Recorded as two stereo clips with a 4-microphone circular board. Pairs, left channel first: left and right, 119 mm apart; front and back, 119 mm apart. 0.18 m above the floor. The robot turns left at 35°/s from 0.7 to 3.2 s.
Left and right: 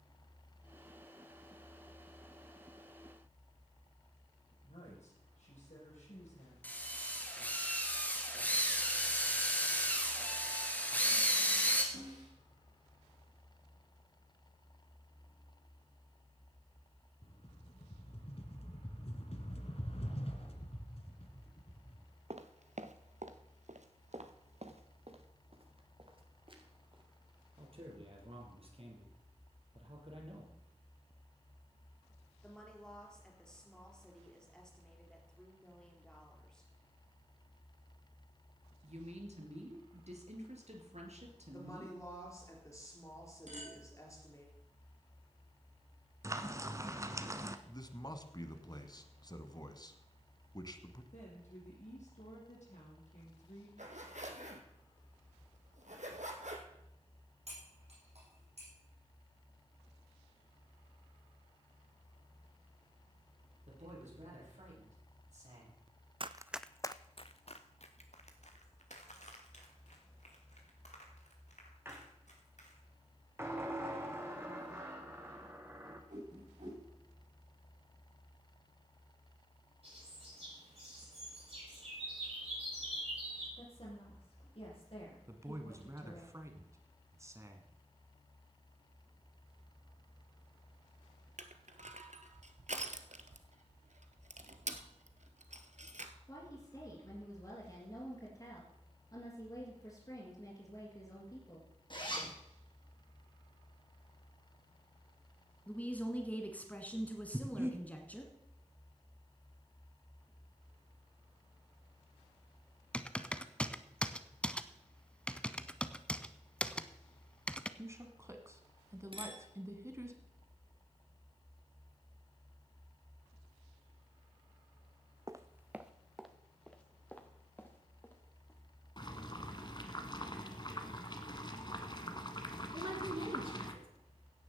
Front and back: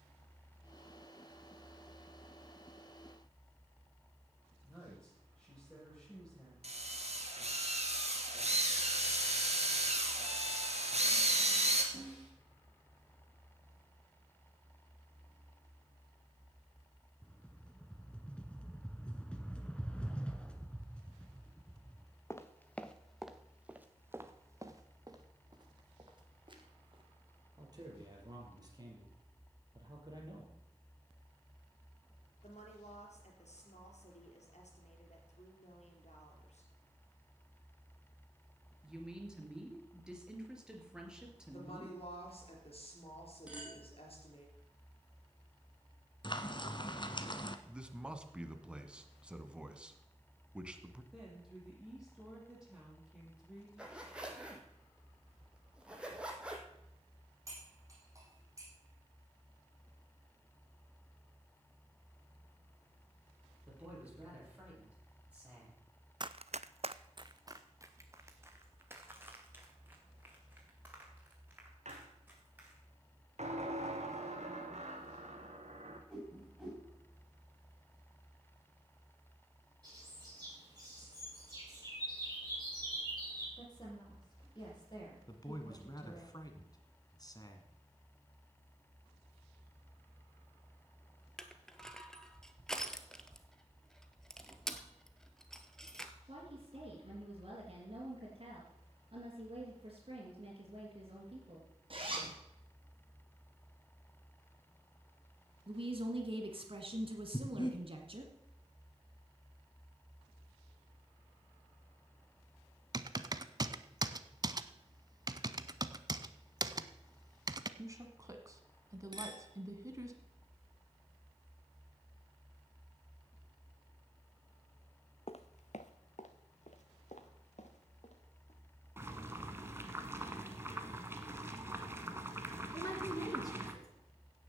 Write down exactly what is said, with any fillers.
Nice. She said her shoes had. Terribly I wronged Miss Cambry, but how could I know? The money loss at this small city is estimated at three million dollars. You mean to me, disinterested friendship to the me? The money loss at this small city is estimated. This must be the place, said a voice, which the... Then, through the east door of the town came three... The boy was rather frightened, Sam. That's someone else. Yes, there. The boy was rather frightened and sad. Why he stayed when he was well again, no one could tell, unless he waited for spring to make his way to his own people. Louise only gave expression to a similar conjecture. Two sharp clicks, and the lights in the hideous...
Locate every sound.
4.6 s a woman speaking: 85° left, 7 m
6.6 s a drill: 165° left, 2.5 m
11.9 s a snare drum: 85° right, 6.5 m
17.2 s a rattle: 80° left, 1.3 m
22.3 s footsteps: 65° right, 1.0 m; by 27.0 s 135° right, 2.5 m
27.6 s a man speaking: 125° right, 4 m
32.4 s a woman speaking: 5° left, 3.5 m
38.8 s a woman speaking: 95° right, 3 m
41.5 s a woman speaking: 25° left, 4 m
43.5 s a clink: 100° right, 4 m
46.2 s frying: 35° right, 0.9 m
47.7 s a man speaking: 105° left, 1.2 m
51.1 s a woman speaking: 95° left, 6 m
53.8 s a zipper: 100° right, 2.0 m
57.5 s cutlery clinking: 115° right, 4.5 m
63.7 s a man speaking: 100° right, 7.5 m
66.2 s running footsteps: 130° right, 0.5 m; by 72.8 s 105° left, 6.5 m
71.8 s a squeak: 160° right, 1.8 m
76.1 s a whoosh: 95° right, 9.5 m
79.8 s a bird: 125° right, 9 m
83.6 s a woman speaking: 50° left, 5 m
85.3 s a man speaking: 35° right, 1.4 m
91.4 s crushing: 85° right, 1.0 m
96.3 s a woman speaking: 145° left, 3 m
101.9 s a zipper: 140° left, 2.5 m
105.7 s a woman speaking: 165° left, 1.5 m
107.3 s breathing: 25° right, 1.4 m
112.9 s typing on a keyboard: 165° left, 0.6 m
117.8 s a woman speaking: 140° right, 1.3 m
119.1 s a clink: 130° right, 1.8 m
125.3 s footsteps: 30° right, 0.7 m; by 128.6 s 20° left, 2.5 m
129.0 s boiling: 120° left, 1.2 m
132.7 s a woman speaking: 55° right, 2.5 m